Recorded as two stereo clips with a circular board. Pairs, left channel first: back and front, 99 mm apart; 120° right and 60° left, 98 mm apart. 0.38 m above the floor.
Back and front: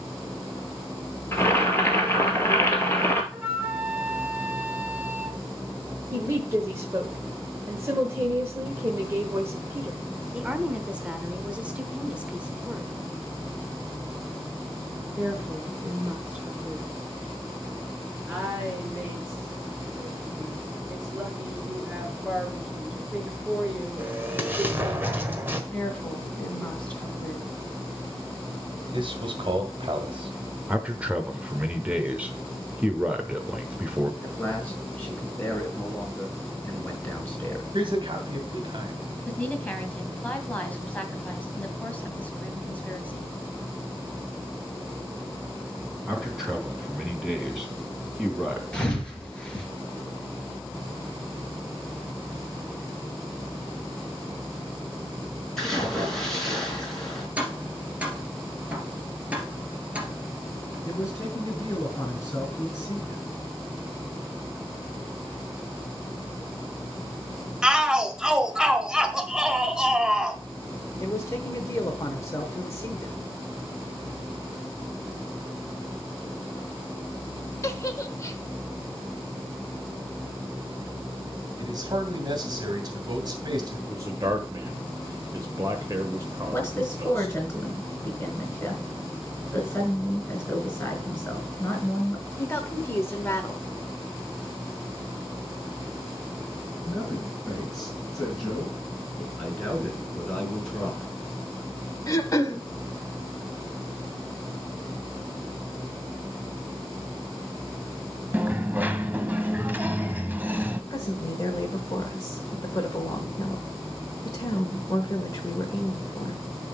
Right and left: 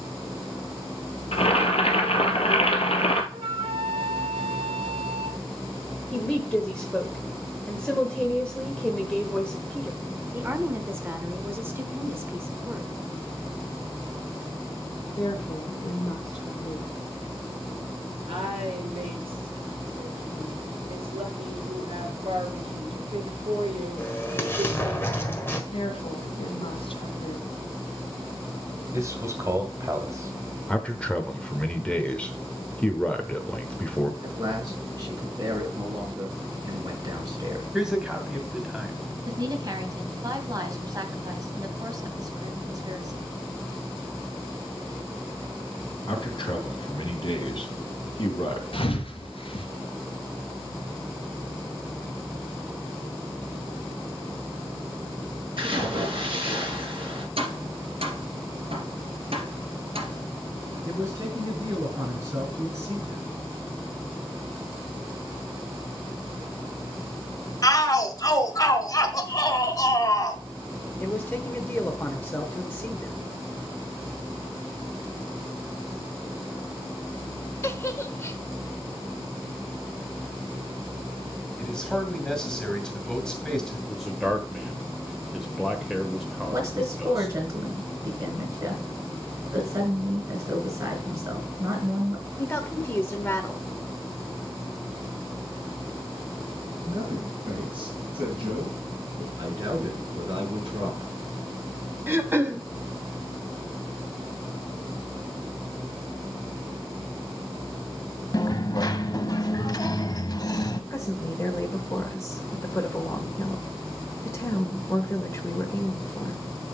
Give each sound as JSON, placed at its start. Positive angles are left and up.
{"t": 1.3, "sound": "boiling", "azimuth_deg": -115, "distance_m": 1.7}
{"t": 3.3, "sound": "a flute", "azimuth_deg": 70, "distance_m": 1.7}
{"t": 6.1, "sound": "a woman speaking", "azimuth_deg": -45, "distance_m": 1.0}
{"t": 10.3, "sound": "a woman speaking", "azimuth_deg": 55, "distance_m": 1.2}
{"t": 15.2, "sound": "a woman speaking", "azimuth_deg": -75, "distance_m": 3.0}
{"t": 18.3, "sound": "a woman speaking", "azimuth_deg": 85, "distance_m": 5.5}
{"t": 24.0, "sound": "an explosion", "azimuth_deg": -60, "distance_m": 1.5}
{"t": 25.7, "sound": "a woman speaking", "azimuth_deg": -100, "distance_m": 2.5}
{"t": 28.9, "sound": "a man speaking", "azimuth_deg": 5, "distance_m": 2.0}
{"t": 30.7, "sound": "a man speaking", "azimuth_deg": -55, "distance_m": 0.9}
{"t": 34.2, "sound": "a man speaking", "azimuth_deg": 105, "distance_m": 4.5}
{"t": 37.7, "sound": "a man speaking", "azimuth_deg": -25, "distance_m": 1.9}
{"t": 39.3, "sound": "a woman speaking", "azimuth_deg": 105, "distance_m": 2.0}
{"t": 46.1, "sound": "a man speaking", "azimuth_deg": -85, "distance_m": 3.5}
{"t": 48.7, "sound": "a thud", "azimuth_deg": -100, "distance_m": 2.5}
{"t": 55.6, "sound": "a splash", "azimuth_deg": 95, "distance_m": 4.5}
{"t": 57.4, "sound": "tapping", "azimuth_deg": 75, "distance_m": 2.5}
{"t": 60.9, "sound": "a man speaking", "azimuth_deg": 115, "distance_m": 4.5}
{"t": 67.6, "sound": "a shout", "azimuth_deg": -80, "distance_m": 1.4}
{"t": 71.0, "sound": "a man speaking", "azimuth_deg": -175, "distance_m": 1.1}
{"t": 77.6, "sound": "a giggle", "azimuth_deg": -155, "distance_m": 0.9}
{"t": 81.6, "sound": "a man speaking", "azimuth_deg": -40, "distance_m": 2.5}
{"t": 83.9, "sound": "a man speaking", "azimuth_deg": -30, "distance_m": 1.3}
{"t": 86.5, "sound": "a woman speaking", "azimuth_deg": 110, "distance_m": 4.0}
{"t": 92.4, "sound": "a woman speaking", "azimuth_deg": -155, "distance_m": 0.9}
{"t": 96.8, "sound": "a man speaking", "azimuth_deg": 90, "distance_m": 4.0}
{"t": 99.3, "sound": "a man speaking", "azimuth_deg": 100, "distance_m": 4.0}
{"t": 102.1, "sound": "throat clearing", "azimuth_deg": 125, "distance_m": 1.1}
{"t": 108.3, "sound": "a dropped coin", "azimuth_deg": -70, "distance_m": 0.7}
{"t": 110.9, "sound": "a woman speaking", "azimuth_deg": -165, "distance_m": 1.5}